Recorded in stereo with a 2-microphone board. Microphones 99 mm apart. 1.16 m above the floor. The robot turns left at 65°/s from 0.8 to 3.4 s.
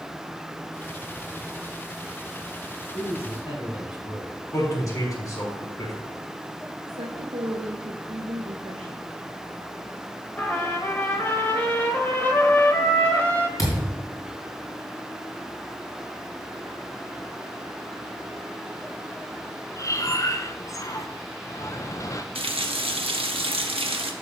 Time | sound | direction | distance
2.8 | a man speaking | 130° left | 4 m
4.5 | a man speaking | 40° left (ahead or behind) | 3.5 m
6.9 | a woman speaking | 80° right | 1.0 m
10.4 | a trumpet | 20° left (ahead or behind) | 1.2 m
13.6 | a thud | 35° left (ahead or behind) | 4 m
19.8 | breathing | 35° left (ahead or behind) | 0.6 m
22.4 | a running tap | 70° right (ahead or behind) | 1.0 m